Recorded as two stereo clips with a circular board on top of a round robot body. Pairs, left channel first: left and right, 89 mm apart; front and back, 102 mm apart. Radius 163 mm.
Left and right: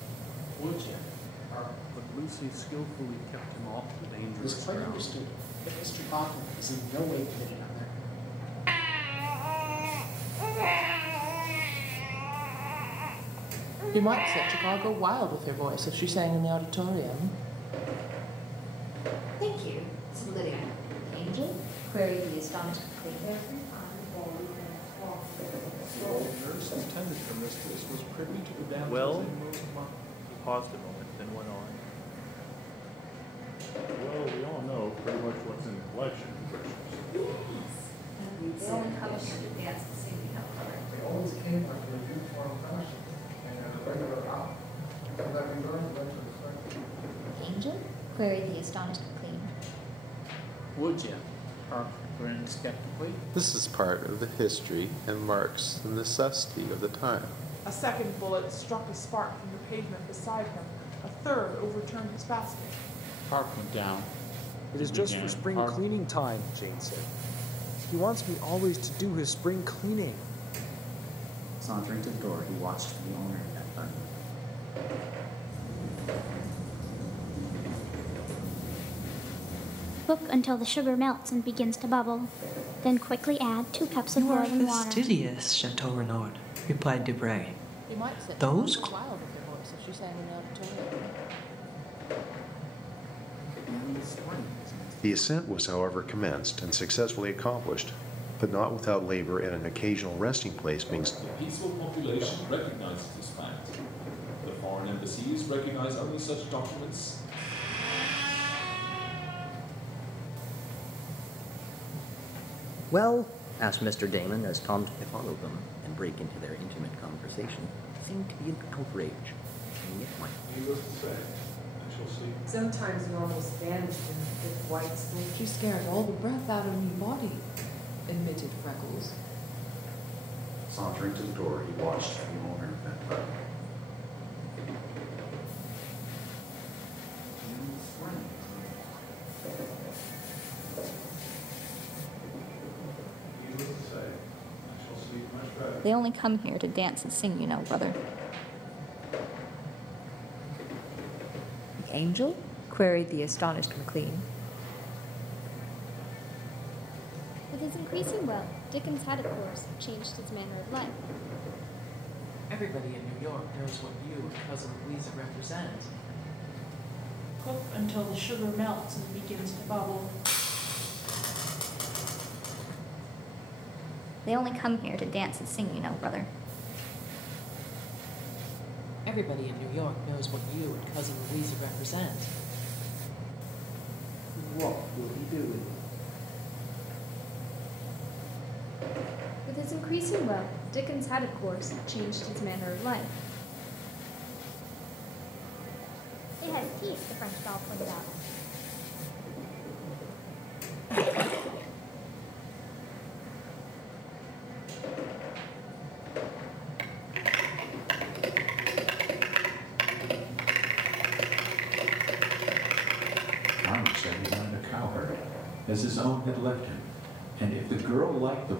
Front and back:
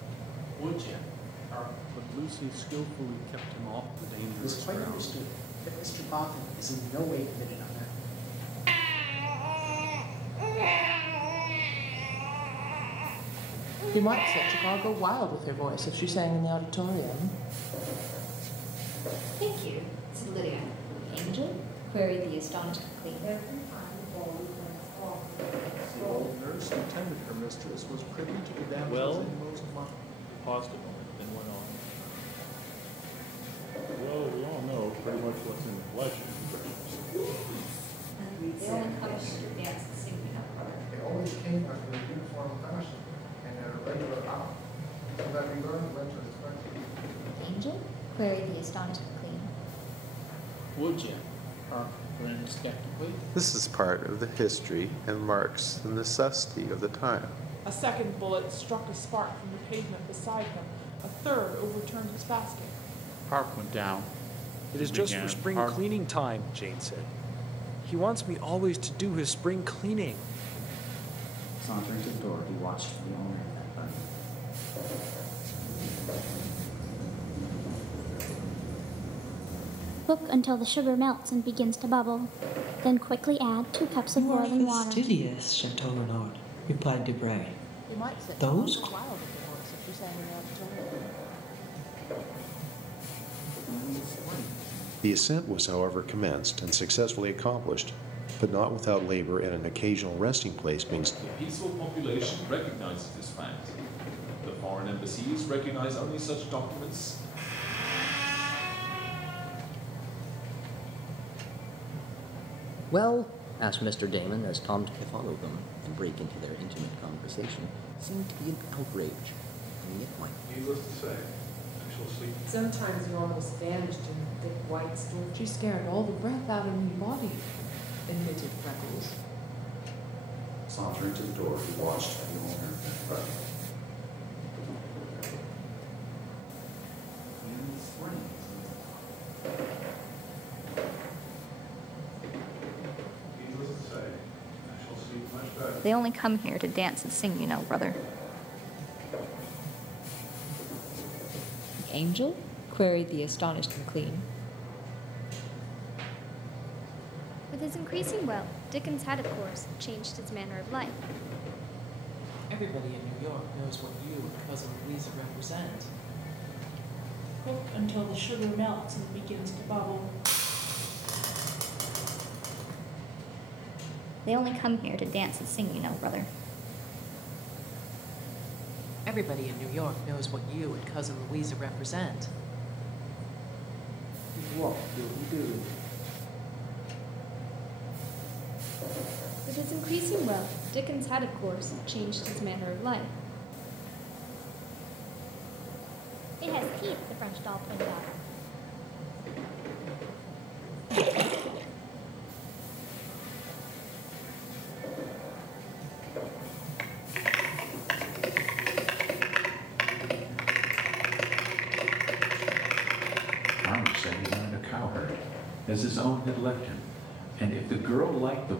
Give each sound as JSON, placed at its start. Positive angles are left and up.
{"t": 0.6, "sound": "a man speaking", "azimuth_deg": 95, "distance_m": 9.5}
{"t": 1.9, "sound": "a man speaking", "azimuth_deg": 140, "distance_m": 1.1}
{"t": 4.4, "sound": "a man speaking", "azimuth_deg": 60, "distance_m": 3.0}
{"t": 8.7, "sound": "a baby crying", "azimuth_deg": -160, "distance_m": 1.3}
{"t": 13.9, "sound": "a woman speaking", "azimuth_deg": -50, "distance_m": 1.5}
{"t": 19.4, "sound": "a woman speaking", "azimuth_deg": 145, "distance_m": 5.0}
{"t": 21.0, "sound": "a woman speaking", "azimuth_deg": -150, "distance_m": 2.5}
{"t": 23.2, "sound": "a woman speaking", "azimuth_deg": 105, "distance_m": 7.0}
{"t": 25.9, "sound": "a man speaking", "azimuth_deg": -125, "distance_m": 2.5}
{"t": 28.9, "sound": "a man speaking", "azimuth_deg": 25, "distance_m": 1.7}
{"t": 34.0, "sound": "a man speaking", "azimuth_deg": 155, "distance_m": 1.2}
{"t": 37.1, "sound": "a woman speaking", "azimuth_deg": 110, "distance_m": 9.5}
{"t": 38.6, "sound": "a woman speaking", "azimuth_deg": -150, "distance_m": 5.0}
{"t": 40.9, "sound": "a man speaking", "azimuth_deg": 85, "distance_m": 7.0}
{"t": 47.3, "sound": "a woman speaking", "azimuth_deg": -55, "distance_m": 2.0}
{"t": 50.8, "sound": "a man speaking", "azimuth_deg": 35, "distance_m": 2.0}
{"t": 53.4, "sound": "a man speaking", "azimuth_deg": -120, "distance_m": 0.8}
{"t": 57.6, "sound": "a woman speaking", "azimuth_deg": 145, "distance_m": 1.8}
{"t": 63.3, "sound": "a man speaking", "azimuth_deg": 100, "distance_m": 1.1}
{"t": 64.7, "sound": "a man speaking", "azimuth_deg": 95, "distance_m": 0.7}
{"t": 71.6, "sound": "a man speaking", "azimuth_deg": -40, "distance_m": 1.8}
{"t": 75.5, "sound": "a crack", "azimuth_deg": 115, "distance_m": 9.5}
{"t": 80.1, "sound": "a woman speaking", "azimuth_deg": 170, "distance_m": 0.7}
{"t": 84.2, "sound": "a woman speaking", "azimuth_deg": -5, "distance_m": 1.5}
{"t": 87.9, "sound": "a woman speaking", "azimuth_deg": -55, "distance_m": 1.0}
{"t": 93.7, "sound": "a man speaking", "azimuth_deg": 45, "distance_m": 2.0}
{"t": 95.0, "sound": "a man speaking", "azimuth_deg": 170, "distance_m": 0.8}
{"t": 101.2, "sound": "a man speaking", "azimuth_deg": 85, "distance_m": 3.0}
{"t": 107.4, "sound": "a squeak", "azimuth_deg": -110, "distance_m": 1.8}
{"t": 112.9, "sound": "a man speaking", "azimuth_deg": 35, "distance_m": 0.7}
{"t": 115.0, "sound": "a man speaking", "azimuth_deg": 155, "distance_m": 1.1}
{"t": 120.5, "sound": "a man speaking", "azimuth_deg": 85, "distance_m": 5.0}
{"t": 122.5, "sound": "a woman speaking", "azimuth_deg": -140, "distance_m": 4.5}
{"t": 125.3, "sound": "a woman speaking", "azimuth_deg": 55, "distance_m": 2.5}
{"t": 130.7, "sound": "a man speaking", "azimuth_deg": -165, "distance_m": 4.0}
{"t": 137.4, "sound": "a man speaking", "azimuth_deg": 125, "distance_m": 3.5}
{"t": 143.3, "sound": "a man speaking", "azimuth_deg": 85, "distance_m": 8.5}
{"t": 145.8, "sound": "a woman speaking", "azimuth_deg": -95, "distance_m": 0.5}
{"t": 151.8, "sound": "a woman speaking", "azimuth_deg": 30, "distance_m": 0.8}
{"t": 157.5, "sound": "a woman speaking", "azimuth_deg": 90, "distance_m": 1.0}
{"t": 162.5, "sound": "a woman speaking", "azimuth_deg": 160, "distance_m": 2.5}
{"t": 167.4, "sound": "a woman speaking", "azimuth_deg": -175, "distance_m": 3.5}
{"t": 170.2, "sound": "frying", "azimuth_deg": 125, "distance_m": 1.6}
{"t": 174.3, "sound": "a woman speaking", "azimuth_deg": 180, "distance_m": 1.0}
{"t": 179.1, "sound": "a woman speaking", "azimuth_deg": 90, "distance_m": 1.2}
{"t": 184.4, "sound": "a man speaking", "azimuth_deg": 125, "distance_m": 2.5}
{"t": 189.5, "sound": "a woman speaking", "azimuth_deg": 140, "distance_m": 1.8}
{"t": 196.4, "sound": "a woman speaking", "azimuth_deg": 140, "distance_m": 0.9}
{"t": 200.9, "sound": "a splash", "azimuth_deg": 160, "distance_m": 1.0}
{"t": 206.8, "sound": "typing on a keyboard", "azimuth_deg": -85, "distance_m": 0.9}
{"t": 213.6, "sound": "a man speaking", "azimuth_deg": -100, "distance_m": 3.5}